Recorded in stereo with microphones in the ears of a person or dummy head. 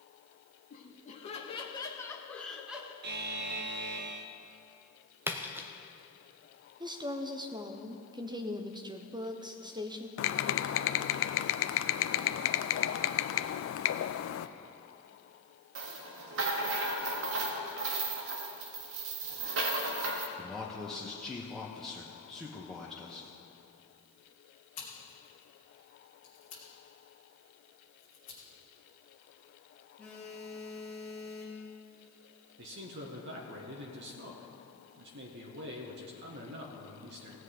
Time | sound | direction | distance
0.7 | laughter | 45° left (ahead or behind) | 1.5 m
3.0 | a buzzer | 45° right (ahead or behind) | 0.6 m
5.3 | a splash | 5° right (ahead or behind) | 0.5 m
6.8 | a woman speaking | 20° right (ahead or behind) | 0.6 m
10.2 | typing on a keyboard | 70° left (ahead or behind) | 0.5 m
15.8 | a rattle | 75° right (ahead or behind) | 1.3 m
20.4 | a man speaking | 5° left (ahead or behind) | 1.1 m
24.8 | scissors | 40° left (ahead or behind) | 2.5 m
30.0 | a phone buzzing | 10° left (ahead or behind) | 1.9 m
32.6 | a man speaking | 55° right (ahead or behind) | 1.0 m